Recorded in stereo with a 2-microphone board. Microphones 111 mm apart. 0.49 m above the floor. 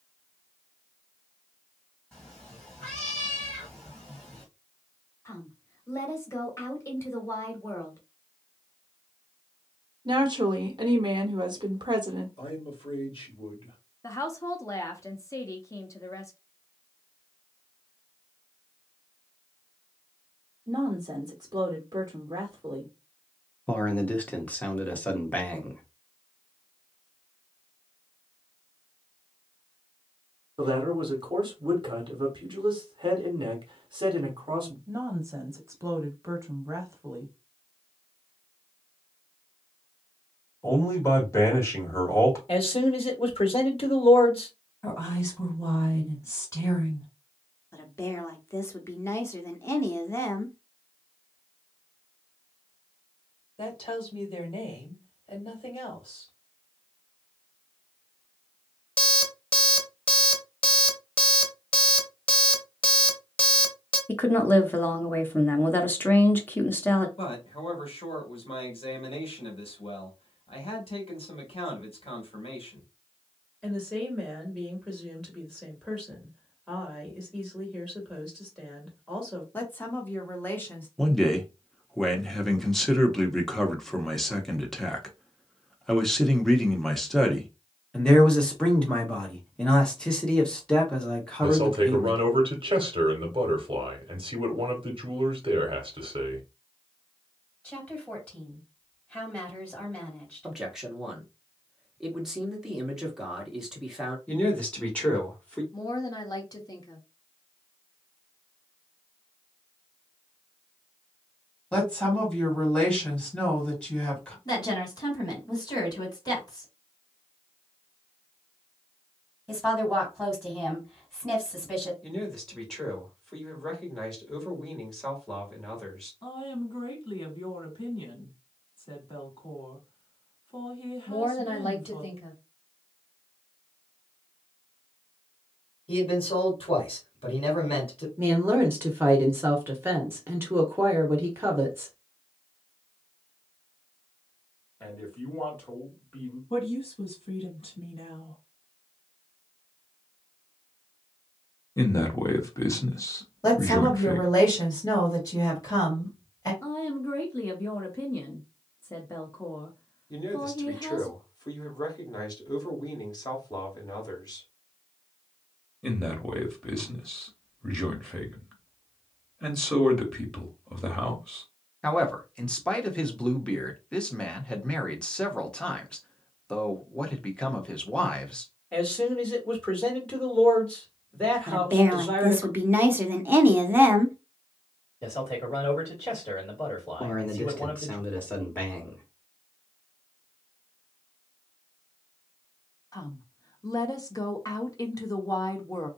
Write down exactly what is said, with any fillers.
Come, let us go out into the wide world. Naturally, any man who has been president. I am afraid she would. The household laughed, and Sadie came to the rescue. Nonsense, exploded Bertram wrathfully. Far in the distance sounded a sudden bang. The latter was a coarse woodcut of a pugilist's head and neck set in a cross. Nonsense, exploded Bertram wrathfully. Only by banishing her all. As soon as it was presented to the lords. Her eyes were wide and staring. But a bear like this would be nicer than any of them. That tells me their name and nothing else. He could not live for long away from them without a strange, cute nostalgia. But, however short was my examination of this well, I had taken some account of its conformation. And the same man being presumed to be the same person, I is easily here supposed to stand also. Let some of your relations. One day, when, having considerably recovered from my second attack, I was sitting reading in my study. And there was a spring to my body, an elasticity of step as I covered the pavement. I'll take a run over to Chester and the Butterfly and see what one of the jewelers there has to say. Chapter fourteen. How Matters Are Managed. Objection one. It would seem that the image of God is to be found. You knew this to be true. For more than I like to think of. Let some of your relations know that you have. That generous temperament was stirred to its depths. His father walked close to him, sniffed suspicious. You knew this to be true, for you have recognized overweening self-love in others. I am greatly of your opinion, said Belcour, for he has more than I like to think of. He had been sold twice, but he never meant to. Man learns to fight in self-defense and to acquire what he covets. And if you want to be... What use was freedom to me now? In that way of business. Let some of your relations know that you have come. I am greatly of your opinion, said Belcour. You know this to be true, for you have recognized overweening self-love in others. In that way of business, rejoined Fagin. And so are the people of the house. However, in spite of his blue beard, this man had married several times, though what had become of his wives... As soon as it was presented to the lords, that house... A bear like this would be nicer than any of them. Guess I'll take a run over to Chester and the Butterfly. Far in the distance sounded a sudden bang. Come, let us go out into the wide world.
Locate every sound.
2.1 s a cat meowing: 5° left (ahead or behind), 1.9 m
5.2 s a woman speaking: 25° left (ahead or behind), 1.4 m
10.1 s a woman speaking: 40° right (ahead or behind), 1.1 m
12.4 s a man speaking: 50° left (ahead or behind), 1.3 m
14.0 s a woman speaking: 30° left (ahead or behind), 0.8 m
20.7 s a woman speaking: 30° right (ahead or behind), 1.2 m
23.7 s a man speaking: 15° left (ahead or behind), 0.8 m
30.6 s a man speaking: 45° right (ahead or behind), 1.3 m
34.9 s a woman speaking: 25° right (ahead or behind), 1.0 m
40.6 s a man speaking: 25° left (ahead or behind), 1.7 m
42.5 s a man speaking: 55° left (ahead or behind), 1.2 m
44.8 s a woman speaking: 20° left (ahead or behind), 2.0 m
47.7 s a woman speaking: 25° left (ahead or behind), 0.8 m
53.6 s a woman speaking: 50° left (ahead or behind), 1.9 m
59.0 s an alarm clock: 55° left (ahead or behind), 0.9 m
64.1 s a woman speaking: 20° left (ahead or behind), 0.7 m
67.2 s a man speaking: 60° left (ahead or behind), 1.4 m
73.6 s a woman speaking: 5° left (ahead or behind), 1.9 m
79.5 s a woman speaking: 20° left (ahead or behind), 0.9 m
81.0 s a man speaking: centre (ahead or behind), 0.7 m
87.9 s a man speaking: 5° left (ahead or behind), 1.1 m
91.4 s a man speaking: 50° right (ahead or behind), 1.2 m
97.6 s a woman speaking: 10° left (ahead or behind), 2 m
100.4 s a man speaking: 5° right (ahead or behind), 1.2 m
104.3 s a man speaking: 10° left (ahead or behind), 1.7 m
105.7 s a woman speaking: 35° left (ahead or behind), 1.0 m
111.7 s a woman speaking: 10° left (ahead or behind), 2 m
114.5 s a woman speaking: 35° left (ahead or behind), 1.9 m
119.5 s a woman speaking: 5° left (ahead or behind), 2 m
122.0 s a man speaking: 5° left (ahead or behind), 1.9 m
126.2 s a woman speaking: 50° left (ahead or behind), 1.9 m
131.1 s a woman speaking: 55° left (ahead or behind), 1.9 m
135.9 s a man speaking: 50° left (ahead or behind), 2.0 m
138.2 s a woman speaking: 20° right (ahead or behind), 0.8 m
144.8 s a man speaking: 20° left (ahead or behind), 2 m
146.5 s a woman speaking: 65° left (ahead or behind), 1.6 m
151.8 s a man speaking: 30° left (ahead or behind), 0.8 m
153.4 s a woman speaking: 30° left (ahead or behind), 1.9 m
156.6 s a woman speaking: 25° left (ahead or behind), 0.8 m
160.1 s a man speaking: 35° left (ahead or behind), 1.3 m
165.8 s a man speaking: 5° left (ahead or behind), 0.9 m
171.8 s a man speaking: 10° left (ahead or behind), 0.8 m
178.7 s a man speaking: 10° left (ahead or behind), 1.9 m
181.5 s a woman speaking: 20° right (ahead or behind), 0.8 m
185.0 s a man speaking: 25° left (ahead or behind), 1.9 m
187.0 s a man speaking: 15° left (ahead or behind), 1.0 m
192.9 s a woman speaking: 35° left (ahead or behind), 0.8 m